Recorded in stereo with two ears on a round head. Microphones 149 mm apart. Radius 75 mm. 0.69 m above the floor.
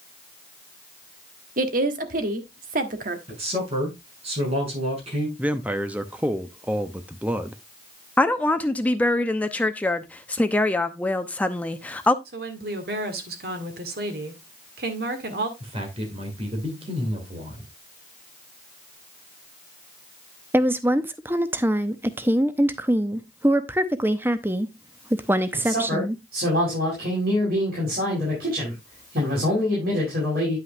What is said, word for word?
It is a pity, said the Cur. At supper, Sir Launcelot came. Vampires are cold, all but the blood. I don't want him to be buried in the churchyard, Snegiryov wailed suddenly. I'll... So when Bleoberis was gone with this lady, King Mark and all... In fact, it might be the beginning of one. There was once upon a time a king and queen who were perfectly happy, with one exception. At supper, Sir Launcelot came near being consigned to the kitchen, and was only admitted to the lady...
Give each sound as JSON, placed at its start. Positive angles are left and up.
{"t": 1.6, "sound": "a woman speaking", "side_deg": -55, "distance_m": 1.3}
{"t": 3.3, "sound": "a man speaking", "side_deg": -40, "distance_m": 7.0}
{"t": 5.4, "sound": "a man speaking", "side_deg": -10, "distance_m": 0.6}
{"t": 8.2, "sound": "a woman speaking", "side_deg": 10, "distance_m": 0.7}
{"t": 12.2, "sound": "a woman speaking", "side_deg": -65, "distance_m": 1.9}
{"t": 15.6, "sound": "a man speaking", "side_deg": -35, "distance_m": 2.0}
{"t": 20.5, "sound": "a woman speaking", "side_deg": -15, "distance_m": 0.7}
{"t": 25.5, "sound": "a man speaking", "side_deg": -65, "distance_m": 5.0}